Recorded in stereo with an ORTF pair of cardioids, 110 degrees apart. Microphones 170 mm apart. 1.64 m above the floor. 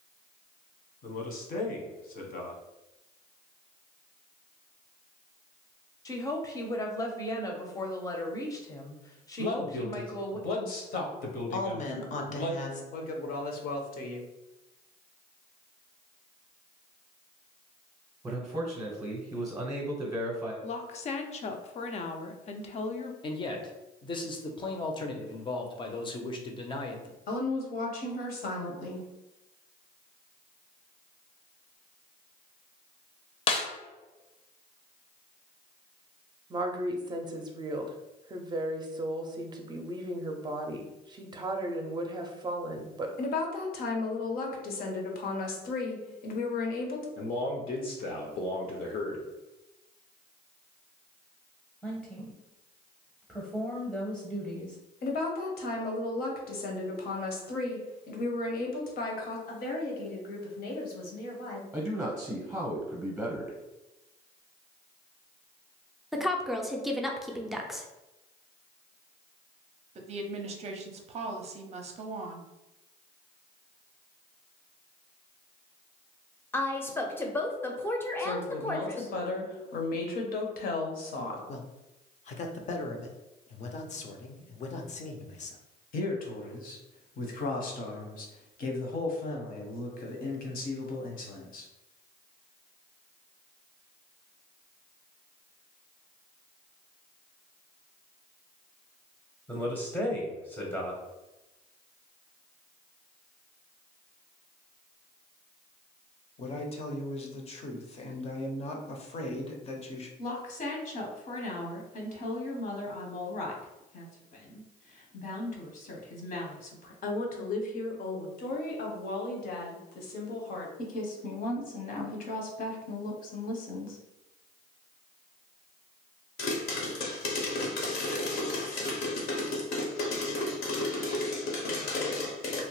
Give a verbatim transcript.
"Then let us stay," said Dot. She hoped he would have left Vienna before the letter reached him. She Blood hoped he might go with... Blood stopped the building. All men ought to have... What good would all this wealth to you? But unfortunately, he was unable to verify... Lock Sancho for an hour and tell your... And yet, this is the plain alternative involved by those who wish to deny it. Ellen was watching her silently. Marguerite's senses reeled. Her very soul seemed to be leaving her body. She tottered and would have fallen, but... And about that time a little luck descended upon us three, and we were enabled... And long didst thou belong to the herd. nineteen. Perform those duties. And about that time a little luck descended upon us three, and we were enabled by... A variegated group of natives was nearby. I do not see how it could be bettered. The Copp girls had given up keeping ducks. But the administration's policy must go on. I spoke to both the porter and so the portress. Butter or maitre d'hotel saw it. Well, I got the better of it and went on sorting and went on singing to myself. Here Torres, with crossed arms, gave the whole family a look of inconceivable insolence. "Then let us stay," said Dot. What I tell you is the truth, and I am not afraid that you should... Lock Sancho for an hour and tell your mother I'm all right, answered Ben, bound to assert his malice supreme. I want to live here always. Story of Wally Dad, the simple heart. He kissed me once, and now he draws back and looks and listens.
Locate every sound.
1.0 s a man speaking: 55° left, 1.0 m
6.0 s a woman speaking: 20° left, 0.7 m
9.4 s a man speaking: 70° left, 1.0 m
11.5 s a woman speaking: 45° left, 0.7 m
12.9 s a man speaking: 60° left, 0.7 m
18.2 s a man speaking: 20° right, 0.8 m
20.6 s a woman speaking: 40° left, 0.5 m
23.2 s a man speaking: 30° left, 0.6 m
27.3 s a woman speaking: 65° left, 1.0 m
33.5 s a snare drum: 35° left, 0.7 m
36.5 s a woman speaking: 25° right, 0.6 m
43.2 s a woman speaking: 60° left, 0.8 m
47.2 s a man speaking: 55° left, 0.7 m
51.8 s a woman speaking: straight ahead, 0.7 m
55.0 s a woman speaking: 65° left, 0.9 m
59.5 s a woman speaking: 70° left, 1.0 m
61.7 s a man speaking: 15° right, 0.9 m
66.1 s a woman speaking: straight ahead, 0.5 m
70.0 s a woman speaking: 40° right, 0.6 m
76.5 s a woman speaking: 15° left, 0.6 m
78.2 s a woman speaking: 60° left, 0.9 m
81.5 s a man speaking: 45° left, 0.6 m
85.9 s a man speaking: 60° left, 0.9 m
99.5 s a man speaking: 10° left, 0.7 m
106.4 s a man speaking: 40° left, 0.7 m
110.2 s a woman speaking: 55° left, 0.9 m
117.0 s a woman speaking: 55° left, 0.7 m
118.4 s a woman speaking: 65° left, 1.0 m
120.8 s a woman speaking: 55° left, 0.9 m
126.4 s a pop: 70° left, 0.9 m